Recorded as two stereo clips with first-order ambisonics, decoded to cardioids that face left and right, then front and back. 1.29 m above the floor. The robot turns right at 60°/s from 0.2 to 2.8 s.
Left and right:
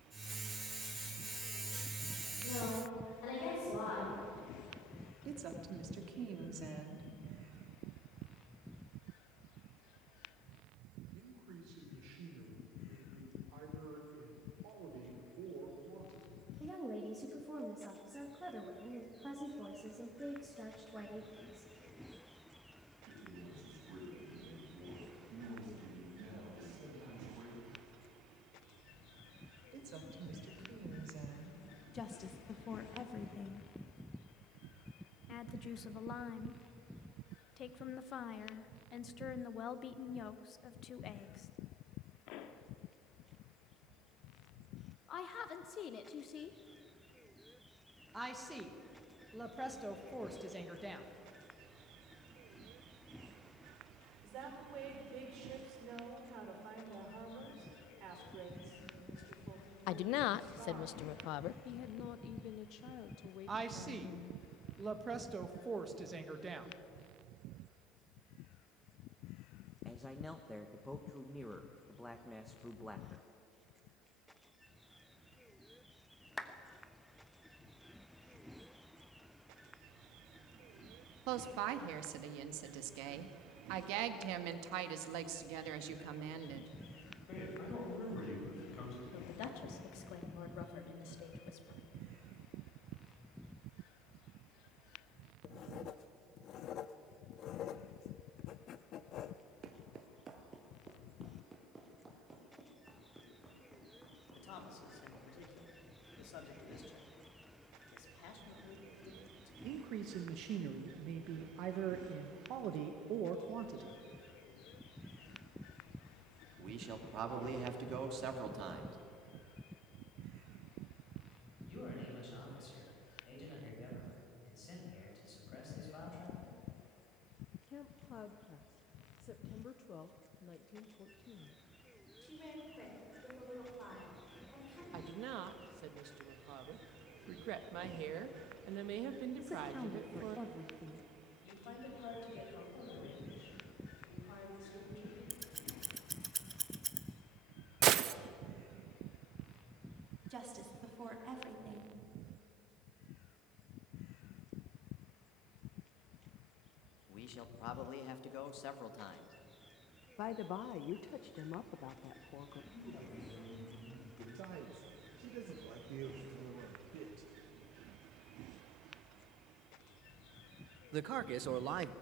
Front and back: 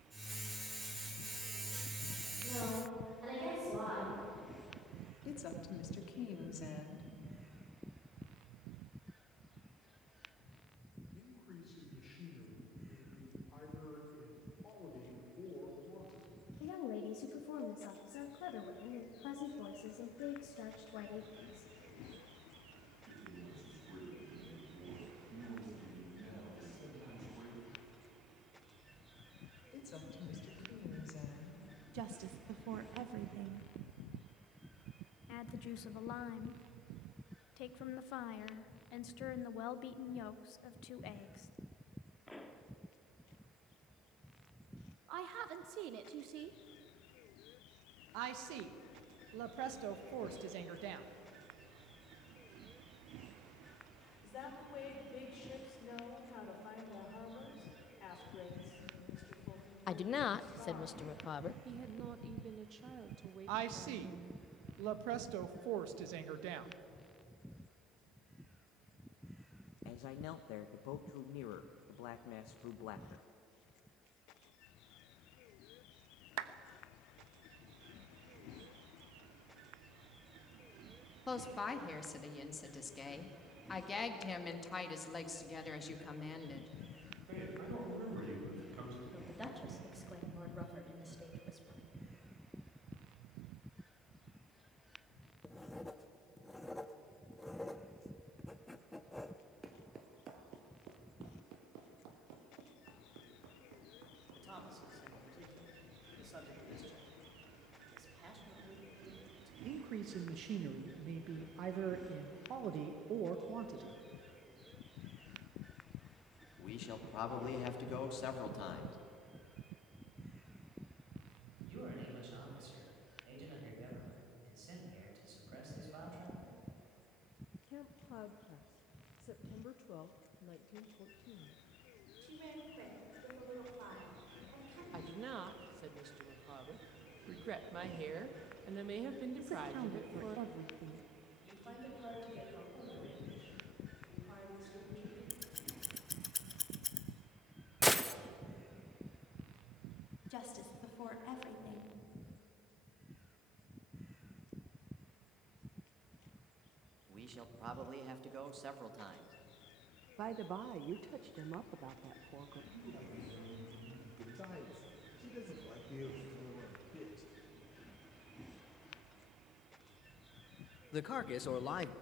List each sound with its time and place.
2.4 s a woman speaking: 90° left, 7.5 m; by 4.2 s 115° left, 7.5 m
5.2 s a woman speaking: 45° right, 3 m
11.1 s a man speaking: 75° right, 3.5 m
16.6 s a woman speaking: 5° right, 1.9 m
23.1 s a man speaking: 125° right, 9.5 m
29.7 s a woman speaking: 55° right, 4 m
31.9 s a woman speaking: 155° left, 1.0 m
35.3 s a woman speaking: 30° left, 1.0 m
42.3 s a pop: 85° left, 1.2 m
45.1 s a woman speaking: 145° left, 0.9 m
48.1 s a woman speaking: 175° right, 1.8 m
54.2 s a woman speaking: 55° right, 5 m
59.9 s a woman speaking: 60° left, 0.6 m
61.6 s a woman speaking: 120° left, 0.7 m
63.5 s a woman speaking: 160° right, 1.5 m
69.8 s a man speaking: 5° left, 0.9 m
76.4 s a clap: straight behind, 1.1 m
81.3 s a woman speaking: 75° right, 1.7 m
87.3 s a man speaking: 145° left, 7.5 m
89.1 s a woman speaking: 90° left, 3 m
95.4 s writing: 80° left, 0.8 m
99.6 s footsteps: 110° right, 1.5 m; by 105.2 s 175° right, 7 m
104.3 s a man speaking: 110° left, 3.5 m
109.6 s a man speaking: 130° right, 1.3 m
116.6 s a man speaking: 40° right, 2.5 m
121.7 s a man speaking: 150° left, 7 m
127.7 s a woman speaking: 30° left, 0.8 m
132.2 s a woman speaking: straight behind, 6 m
134.9 s a woman speaking: 120° right, 1.5 m
139.4 s a woman speaking: straight behind, 1.2 m
141.4 s a woman speaking: 110° left, 7.5 m
145.3 s scissors: 45° right, 0.9 m
147.8 s a gunshot: 90° right, 0.5 m
150.3 s a woman speaking: 30° right, 3.5 m
157.1 s a man speaking: 115° left, 1.6 m
160.2 s a woman speaking: 125° left, 0.7 m
162.7 s a man speaking: 150° left, 4 m
164.3 s a man speaking: 85° right, 1.9 m
170.9 s a man speaking: 55° right, 0.9 m